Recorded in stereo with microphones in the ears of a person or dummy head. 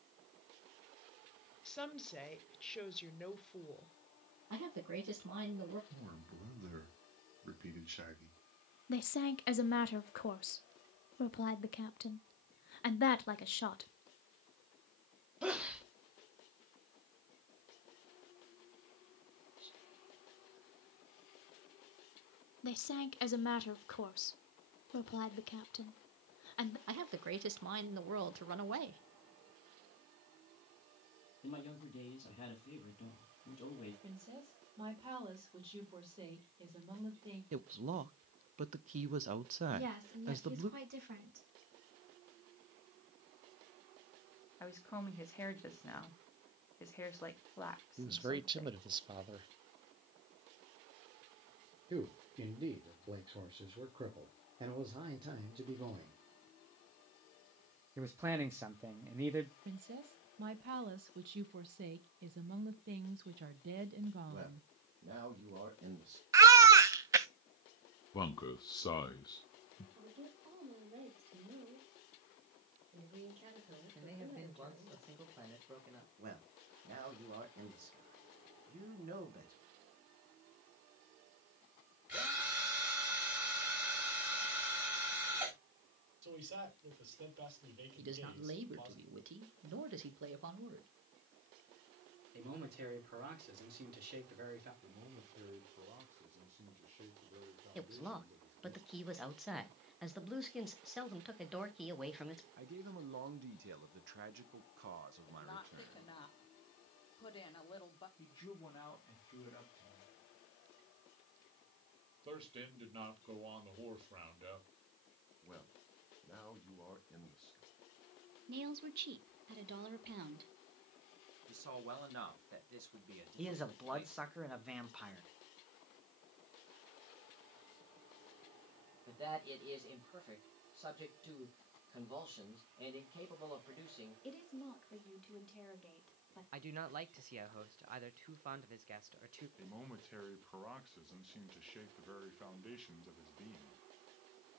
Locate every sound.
1.6 s a woman speaking: centre (ahead or behind), 0.9 m
4.5 s a woman speaking: 80° right, 1.7 m
5.9 s a man speaking: 40° right (ahead or behind), 1.5 m
8.9 s a woman speaking: 45° left (ahead or behind), 0.6 m
15.4 s a sneeze: 10° right (ahead or behind), 0.7 m
19.6 s whispering: centre (ahead or behind), 1.4 m
22.6 s a woman speaking: 80° left, 0.7 m
26.9 s a woman speaking: 70° right (ahead or behind), 0.8 m
31.4 s a man speaking: 40° left (ahead or behind), 3 m
34.0 s a woman speaking: 20° right (ahead or behind), 3.5 m
37.5 s a woman speaking: 30° right (ahead or behind), 0.5 m
39.7 s a woman speaking: 45° right (ahead or behind), 2.5 m
44.6 s a woman speaking: 25° left (ahead or behind), 1.4 m
48.0 s a man speaking: 25° right (ahead or behind), 0.5 m
51.9 s a man speaking: 30° right (ahead or behind), 1.6 m
58.0 s a man speaking: 15° right (ahead or behind), 0.7 m
59.6 s a woman speaking: 40° right (ahead or behind), 0.8 m
64.3 s a man speaking: 60° right (ahead or behind), 1.9 m
66.3 s a baby crying: 20° right (ahead or behind), 0.6 m
68.1 s a man speaking: 25° left (ahead or behind), 0.5 m
70.0 s a woman speaking: 40° right (ahead or behind), 3.5 m
74.0 s a man speaking: 5° right (ahead or behind), 1.8 m
76.2 s a man speaking: 40° right (ahead or behind), 2 m
82.1 s a drill: 5° right (ahead or behind), 4.5 m
86.2 s a man speaking: 65° right (ahead or behind), 5 m
88.0 s a man speaking: 70° right (ahead or behind), 1.2 m
92.3 s a man speaking: 55° right (ahead or behind), 4 m
94.8 s a man speaking: 40° right (ahead or behind), 2.0 m
97.8 s a woman speaking: 5° left (ahead or behind), 1.3 m
102.6 s a man speaking: 50° right (ahead or behind), 1.0 m
105.3 s a woman speaking: 30° left (ahead or behind), 1.5 m
108.2 s a man speaking: 25° left (ahead or behind), 2 m
112.2 s a man speaking: 35° right (ahead or behind), 2.5 m
115.4 s a man speaking: 10° left (ahead or behind), 1.2 m
118.5 s a woman speaking: 55° right (ahead or behind), 1.1 m
121.5 s a man speaking: 60° right (ahead or behind), 1.8 m
123.4 s a man speaking: centre (ahead or behind), 1.5 m
129.1 s a man speaking: 20° right (ahead or behind), 3 m
134.2 s a woman speaking: 10° left (ahead or behind), 3 m
136.5 s a man speaking: 35° right (ahead or behind), 0.6 m
139.6 s a man speaking: 5° left (ahead or behind), 1.4 m